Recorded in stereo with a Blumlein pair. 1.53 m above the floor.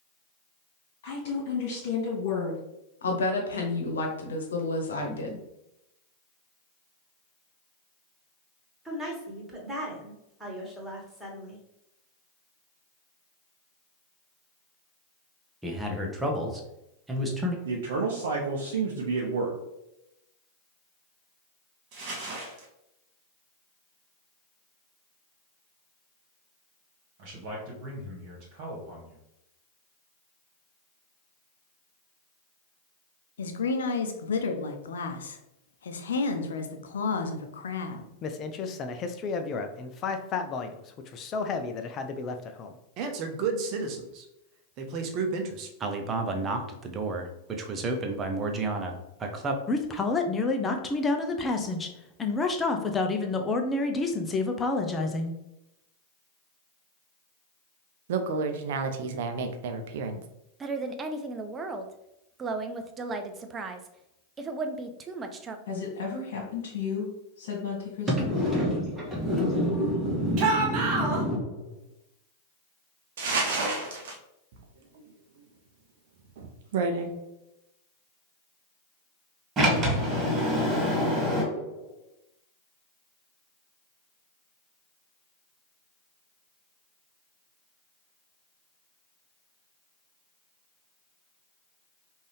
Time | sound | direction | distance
1.0 | a woman speaking | 55° left | 1.5 m
3.0 | a woman speaking | 70° left | 1.1 m
8.8 | a woman speaking | 10° right | 1.7 m
15.6 | a man speaking | 10° right | 1.1 m
17.6 | a man speaking | 60° right | 0.7 m
21.9 | crumpling | 40° right | 1.6 m
27.2 | a man speaking | 45° right | 1.4 m
33.4 | a woman speaking | 65° left | 0.7 m
38.2 | a man speaking | 30° left | 0.5 m
43.0 | a man speaking | 40° right | 0.8 m
45.8 | a man speaking | 25° right | 0.8 m
49.7 | a woman speaking | 15° left | 0.7 m
58.1 | a woman speaking | 55° right | 0.6 m
60.6 | a woman speaking | 25° right | 0.6 m
65.7 | a woman speaking | 55° left | 1.5 m
68.1 | a sliding door | 10° right | 1.2 m
70.4 | a shout | 40° right | 1.6 m
73.2 | crumpling | 55° right | 0.9 m
74.5 | writing | 50° right | 0.6 m
79.6 | a sliding door | 25° right | 2 m